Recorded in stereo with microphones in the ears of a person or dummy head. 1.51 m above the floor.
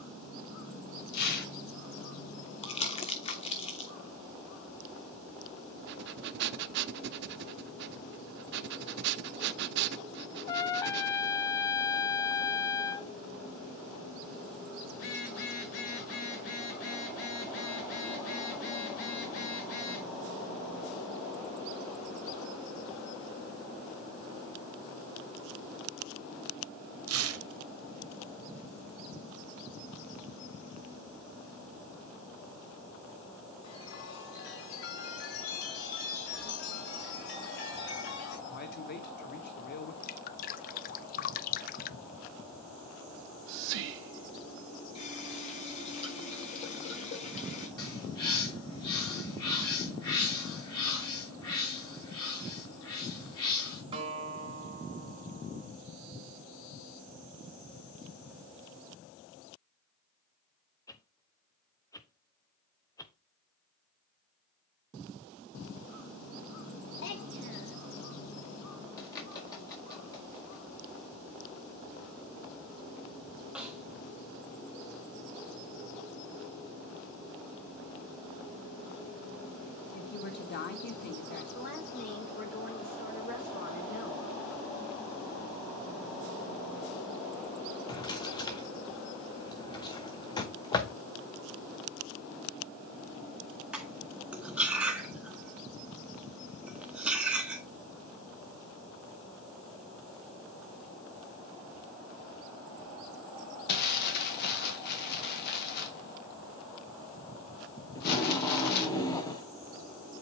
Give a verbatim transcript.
Too late to reach the railway. See. If you were to die, you'd think of that. The last named, we're going to start a restaurant in Mill.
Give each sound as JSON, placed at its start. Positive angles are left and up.
{"t": 1.1, "sound": "tearing paper", "side_deg": 60, "distance_m": 6.5}
{"t": 2.6, "sound": "crumpling", "side_deg": 25, "distance_m": 1.1}
{"t": 5.8, "sound": "breathing", "side_deg": -55, "distance_m": 0.5}
{"t": 10.5, "sound": "a trumpet", "side_deg": 25, "distance_m": 0.7}
{"t": 14.9, "sound": "a phone buzzing", "side_deg": 45, "distance_m": 1.7}
{"t": 27.1, "sound": "tearing paper", "side_deg": -70, "distance_m": 0.9}
{"t": 33.6, "sound": "a chime", "side_deg": 70, "distance_m": 3.5}
{"t": 38.5, "sound": "a man speaking", "side_deg": 45, "distance_m": 1.3}
{"t": 40.0, "sound": "dripping", "side_deg": 50, "distance_m": 0.6}
{"t": 43.1, "sound": "whispering", "side_deg": -60, "distance_m": 0.6}
{"t": 45.0, "sound": "a running tap", "side_deg": 45, "distance_m": 5.5}
{"t": 47.8, "sound": "a bird", "side_deg": 30, "distance_m": 6.0}
{"t": 53.9, "sound": "a guitar", "side_deg": -25, "distance_m": 1.8}
{"t": 60.9, "sound": "a whoosh", "side_deg": 10, "distance_m": 1.0}
{"t": 67.0, "sound": "a child speaking", "side_deg": 70, "distance_m": 1.5}
{"t": 69.0, "sound": "a bird", "side_deg": 25, "distance_m": 4.5}
{"t": 73.5, "sound": "a snare drum", "side_deg": 0, "distance_m": 2.0}
{"t": 79.9, "sound": "a woman speaking", "side_deg": 45, "distance_m": 1.8}
{"t": 81.5, "sound": "a woman speaking", "side_deg": 50, "distance_m": 6.0}
{"t": 87.9, "sound": "a drawer", "side_deg": 15, "distance_m": 0.9}
{"t": 93.7, "sound": "cutlery clinking", "side_deg": 0, "distance_m": 1.4}
{"t": 103.7, "sound": "crumpling", "side_deg": 60, "distance_m": 3.0}
{"t": 108.0, "sound": "tape being pulled", "side_deg": 15, "distance_m": 1.7}